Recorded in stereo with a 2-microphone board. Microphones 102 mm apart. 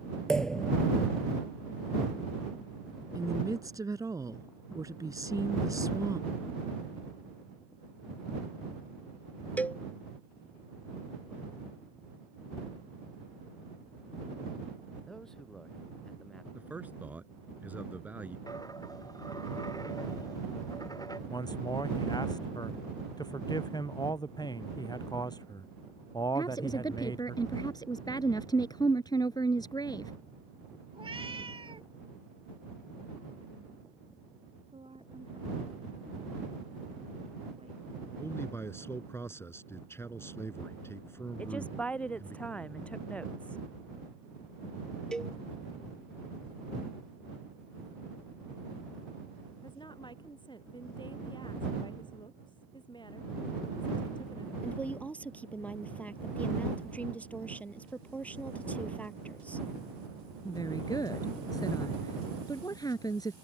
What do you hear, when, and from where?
0.3 s a pop: 5° left (ahead or behind)
3.1 s a woman speaking: 35° right (ahead or behind)
9.6 s a cowbell: 15° left (ahead or behind)
15.1 s a man speaking: 5° left (ahead or behind)
16.6 s a man speaking: 15° right (ahead or behind)
18.5 s a dropped coin: 40° left (ahead or behind)
21.3 s a man speaking: 40° left (ahead or behind)
26.4 s a woman speaking: 40° left (ahead or behind)
30.9 s a cat meowing: 60° right (ahead or behind)
34.6 s a woman speaking: 75° right (ahead or behind)
38.2 s a man speaking: 25° left (ahead or behind)
41.4 s a woman speaking: 10° left (ahead or behind)
45.1 s a cowbell: 5° left (ahead or behind)
49.6 s a woman speaking: 50° left (ahead or behind)
54.6 s a woman speaking: 15° left (ahead or behind)
60.5 s a woman speaking: 40° left (ahead or behind)